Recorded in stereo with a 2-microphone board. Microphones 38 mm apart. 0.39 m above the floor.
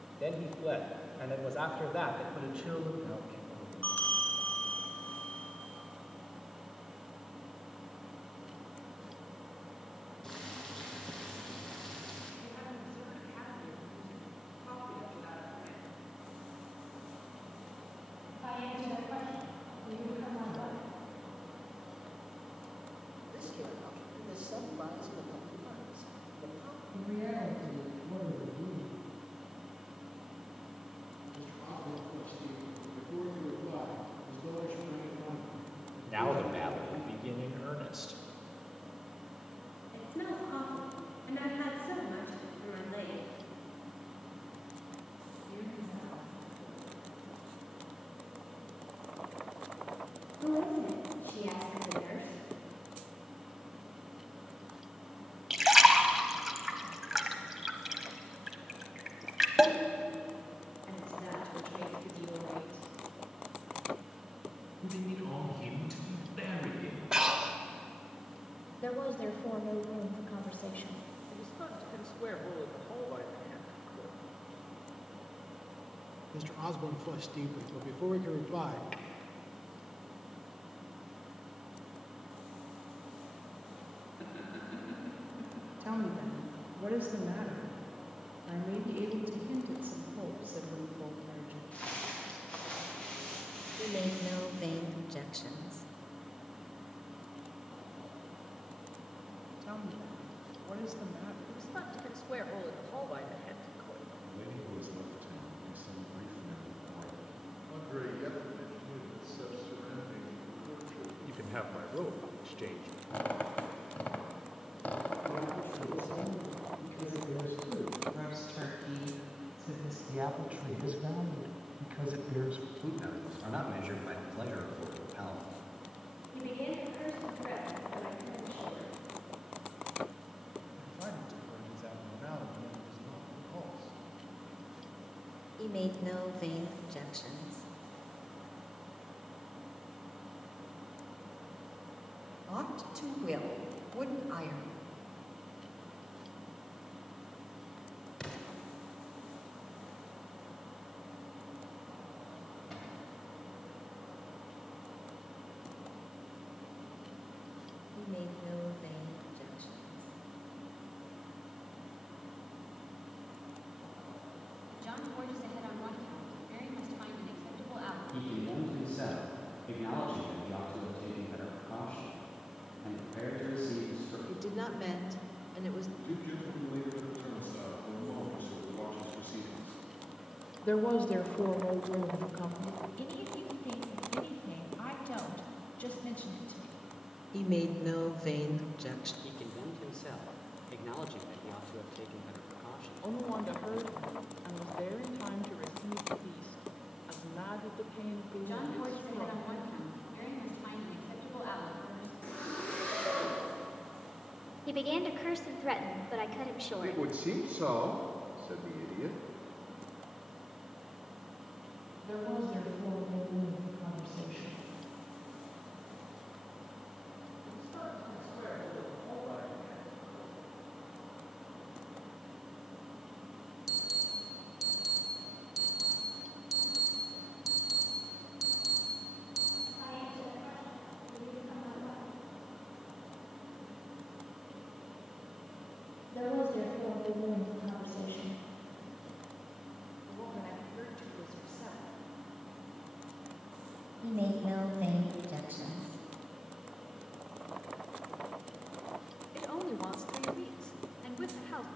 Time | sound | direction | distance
0.2 | a man speaking | 10° left (ahead or behind) | 1.4 m
2.3 | a man speaking | 25° right (ahead or behind) | 1.7 m
3.8 | a bell | 40° left (ahead or behind) | 1.2 m
10.2 | boiling | 10° left (ahead or behind) | 2.5 m
12.4 | a woman speaking | 25° left (ahead or behind) | 3.5 m
18.3 | a woman speaking | 5° right (ahead or behind) | 3 m
23.3 | a man speaking | 35° right (ahead or behind) | 2 m
26.9 | a man speaking | 45° right (ahead or behind) | 2.5 m
31.3 | a man speaking | 35° left (ahead or behind) | 5.5 m
36.1 | a man speaking | 10° right (ahead or behind) | 1.3 m
39.9 | a woman speaking | 60° left (ahead or behind) | 4.5 m
45.5 | a woman speaking | 45° left (ahead or behind) | 1.9 m
50.4 | a woman speaking | 55° left (ahead or behind) | 5 m
55.5 | a splash | 10° right (ahead or behind) | 0.8 m
60.9 | a woman speaking | 25° left (ahead or behind) | 5 m
64.8 | a man speaking | 5° left (ahead or behind) | 4.5 m
67.1 | breathing | 20° right (ahead or behind) | 0.8 m
68.8 | a woman speaking | 45° left (ahead or behind) | 1.3 m
71.3 | a woman speaking | 25° left (ahead or behind) | 0.9 m
76.3 | a man speaking | 10° right (ahead or behind) | 0.9 m
78.9 | tapping | 20° left (ahead or behind) | 1.1 m
84.2 | laughter | 35° left (ahead or behind) | 5 m
85.8 | a woman speaking | 45° right (ahead or behind) | 1.3 m
91.7 | footsteps | 30° left (ahead or behind) | 4 m
93.8 | a woman speaking | 10° left (ahead or behind) | 1.0 m
99.6 | a woman speaking | 15° right (ahead or behind) | 1.4 m
101.5 | a woman speaking | 15° left (ahead or behind) | 1.0 m
104.3 | a man speaking | 55° right (ahead or behind) | 1.9 m
107.7 | a man speaking | 5° right (ahead or behind) | 4 m
111.2 | a man speaking | 10° right (ahead or behind) | 0.8 m
113.1 | a squeak | 45° left (ahead or behind) | 0.9 m
115.3 | a woman speaking | 70° left (ahead or behind) | 3.5 m
118.1 | a woman speaking | centre (ahead or behind) | 1.9 m
120.1 | a woman speaking | 35° right (ahead or behind) | 1.9 m
122.8 | a man speaking | 20° right (ahead or behind) | 2.5 m
126.3 | a woman speaking | 35° left (ahead or behind) | 5.5 m
130.8 | a man speaking | centre (ahead or behind) | 1.7 m
135.6 | a woman speaking | 15° left (ahead or behind) | 1.2 m
142.5 | a woman speaking | 15° right (ahead or behind) | 1.8 m
148.2 | an explosion | 20° left (ahead or behind) | 1.6 m
152.7 | a cupboard door | 5° left (ahead or behind) | 2.5 m
157.9 | a woman speaking | 45° left (ahead or behind) | 1.2 m
164.7 | a woman speaking | 20° right (ahead or behind) | 2.5 m
168.1 | a man speaking | 30° left (ahead or behind) | 2 m
174.3 | a woman speaking | centre (ahead or behind) | 0.9 m
176.0 | a man speaking | 50° left (ahead or behind) | 5.5 m
180.6 | a woman speaking | 40° left (ahead or behind) | 1.2 m
182.6 | a woman speaking | 40° left (ahead or behind) | 2 m
187.3 | a woman speaking | 10° left (ahead or behind) | 0.9 m
189.2 | a man speaking | 25° left (ahead or behind) | 0.8 m
193.0 | a woman speaking | 35° left (ahead or behind) | 0.9 m
198.3 | a woman speaking | 60° left (ahead or behind) | 3 m
202.2 | a zipper | 35° left (ahead or behind) | 4.5 m
204.7 | a woman speaking | centre (ahead or behind) | 0.8 m
206.8 | a man speaking | 40° right (ahead or behind) | 1.1 m
212.0 | a woman speaking | 10° left (ahead or behind) | 2.5 m
217.4 | a woman speaking | 50° left (ahead or behind) | 4.5 m
223.7 | an alarm | 10° right (ahead or behind) | 1.6 m
229.7 | a woman speaking | 55° left (ahead or behind) | 4.5 m
236.1 | a woman speaking | 75° left (ahead or behind) | 5.5 m
240.1 | a woman speaking | 20° left (ahead or behind) | 1.5 m
244.0 | a woman speaking | 50° right (ahead or behind) | 2 m
249.3 | a woman speaking | 25° left (ahead or behind) | 0.9 m